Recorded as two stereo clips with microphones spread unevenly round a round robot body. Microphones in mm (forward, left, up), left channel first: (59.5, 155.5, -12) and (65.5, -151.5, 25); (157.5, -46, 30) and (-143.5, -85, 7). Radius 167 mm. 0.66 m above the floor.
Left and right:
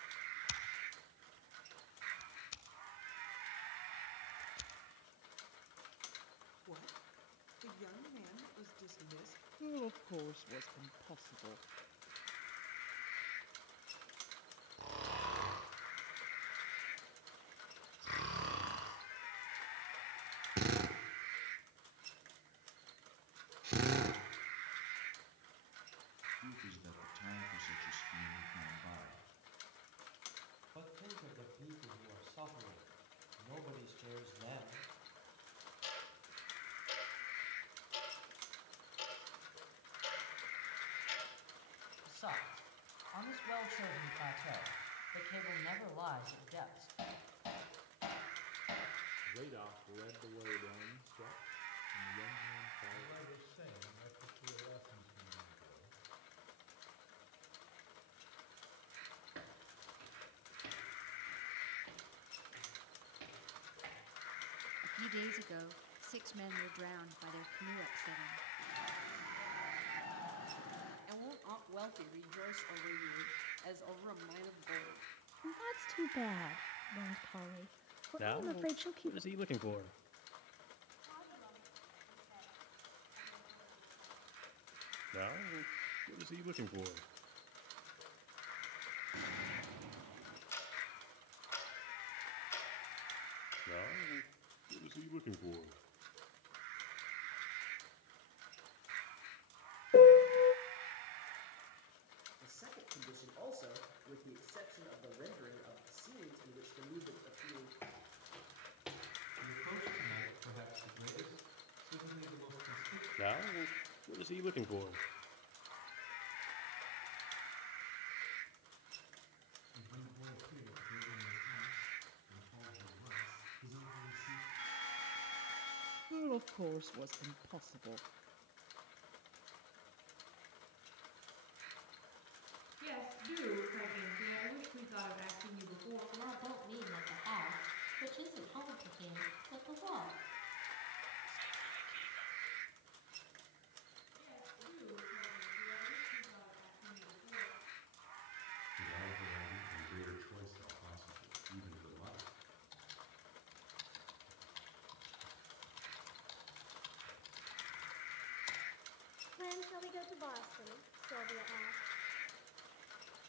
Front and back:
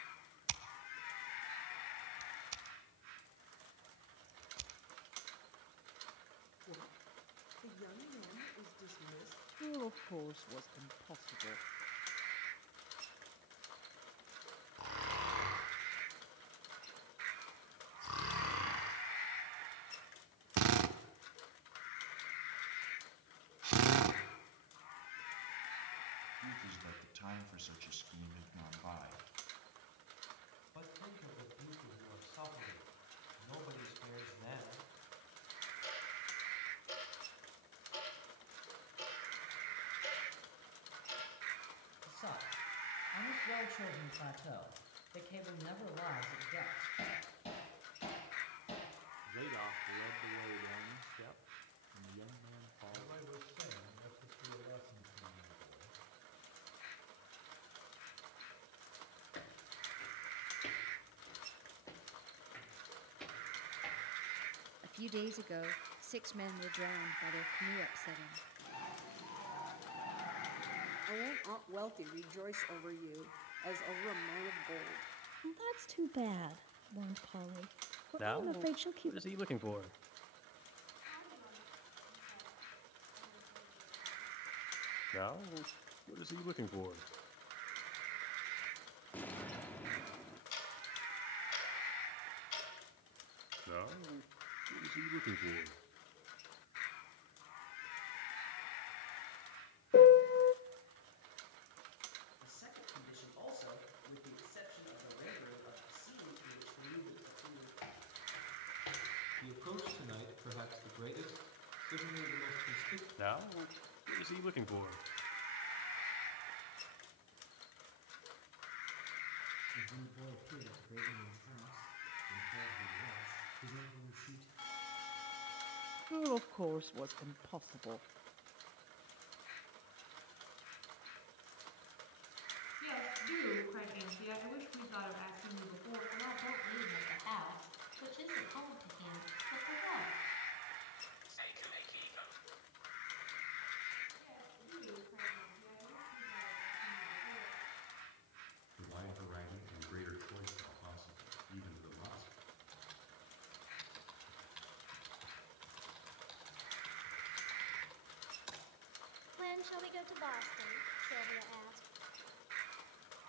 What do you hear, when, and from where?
0.5 s scissors: 145° left, 1.2 m
6.7 s a woman speaking: 65° left, 2.5 m
9.6 s a woman speaking: 80° left, 0.5 m
14.8 s snoring: 35° right, 5.5 m
20.6 s a drill: 155° right, 1.4 m
26.4 s a man speaking: 150° right, 4 m
30.8 s a man speaking: 20° right, 6 m
35.8 s ticking: 90° left, 8.5 m
42.1 s a man speaking: 75° left, 4 m
47.0 s hammering: 80° left, 8.5 m
49.3 s a man speaking: 160° right, 1.5 m
52.9 s a man speaking: 145° left, 4 m
59.4 s footsteps: 45° right, 4.5 m; by 64.0 s 85° right, 9.5 m
64.8 s a woman speaking: 130° right, 1.0 m
68.6 s a bird: 50° left, 7 m
71.1 s a woman speaking: 95° right, 1.9 m
75.4 s a woman speaking: 170° left, 0.5 m
78.2 s a man speaking: 100° left, 0.5 m
81.0 s a woman speaking: 135° left, 4 m
85.1 s a man speaking: 65° right, 0.8 m
89.1 s an explosion: 80° right, 1.8 m
90.5 s ticking: 10° left, 6 m
93.7 s a man speaking: 150° left, 1.1 m
99.9 s a piano: 60° left, 0.6 m
102.4 s a man speaking: 10° right, 9 m
107.8 s footsteps: 5° left, 5.5 m; by 110.0 s 15° right, 4 m
109.4 s a man speaking: 100° right, 8.5 m
113.2 s a man speaking: 30° left, 1.3 m
119.7 s a man speaking: 65° right, 7 m
124.6 s an alarm: 40° left, 7 m
126.1 s a woman speaking: 110° right, 0.7 m
132.8 s a woman speaking: 30° right, 8 m
136.1 s a woman speaking: 15° right, 7.5 m
141.3 s whispering: 70° right, 3.5 m
144.2 s a woman speaking: 40° left, 7.5 m
148.8 s a man speaking: 40° right, 9 m
152.4 s typing on a keyboard: 100° left, 3 m
159.4 s a woman speaking: 175° left, 2 m